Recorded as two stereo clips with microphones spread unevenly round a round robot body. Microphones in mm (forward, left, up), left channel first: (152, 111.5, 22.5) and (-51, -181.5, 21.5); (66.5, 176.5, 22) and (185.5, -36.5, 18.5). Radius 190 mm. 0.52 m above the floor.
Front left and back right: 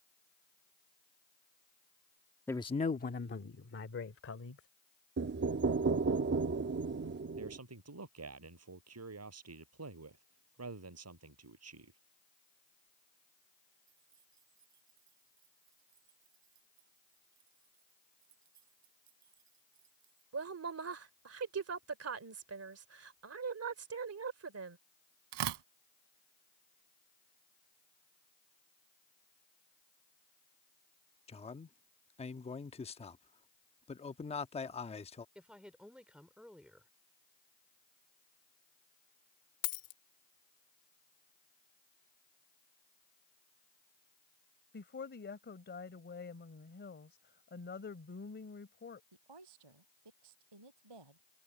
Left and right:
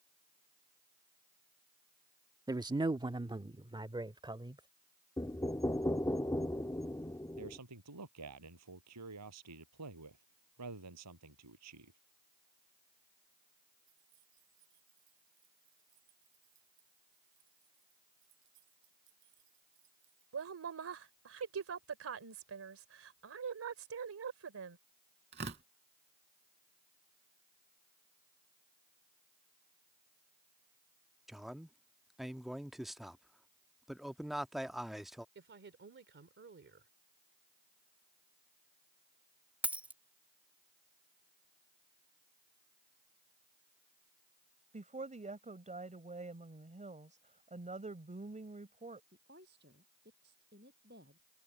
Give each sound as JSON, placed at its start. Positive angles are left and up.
{"t": 2.5, "sound": "a man speaking", "azimuth_deg": -20}
{"t": 5.2, "sound": "knocking", "azimuth_deg": -165}
{"t": 7.4, "sound": "a man speaking", "azimuth_deg": -80}
{"t": 13.9, "sound": "keys jangling", "azimuth_deg": -85}
{"t": 20.3, "sound": "a woman speaking", "azimuth_deg": -80}
{"t": 25.3, "sound": "tearing paper", "azimuth_deg": -125}
{"t": 31.3, "sound": "a man speaking", "azimuth_deg": 25}
{"t": 35.4, "sound": "a woman speaking", "azimuth_deg": -40}
{"t": 39.6, "sound": "a dropped coin", "azimuth_deg": 25}
{"t": 44.7, "sound": "a woman speaking", "azimuth_deg": -5}
{"t": 49.1, "sound": "a woman speaking", "azimuth_deg": -125}